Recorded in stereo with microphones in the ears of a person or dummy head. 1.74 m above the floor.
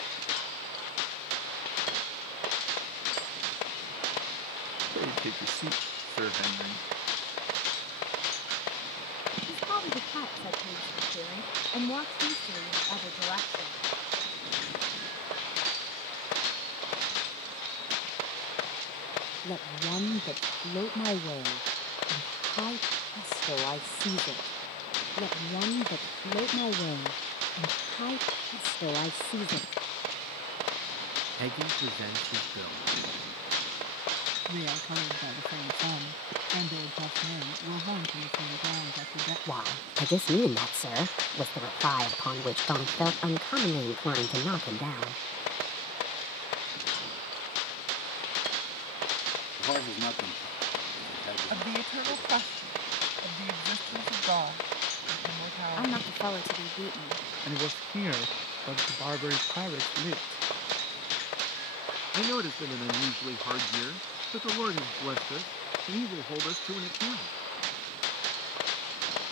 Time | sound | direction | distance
5.0 | a man speaking | 55° right (ahead or behind) | ?
9.5 | a woman speaking | 20° left (ahead or behind) | ?
19.4 | a woman speaking | 15° left (ahead or behind) | ?
25.2 | a woman speaking | 35° left (ahead or behind) | ?
31.4 | a man speaking | 65° right (ahead or behind) | ?
34.5 | a woman speaking | 35° right (ahead or behind) | ?
39.5 | a woman speaking | 5° left (ahead or behind) | ?
49.6 | a man speaking | 35° left (ahead or behind) | ?
51.5 | a woman speaking | 40° right (ahead or behind) | ?
55.8 | a woman speaking | 15° left (ahead or behind) | ?
57.4 | a man speaking | 5° right (ahead or behind) | ?
62.1 | a man speaking | 5° right (ahead or behind) | ?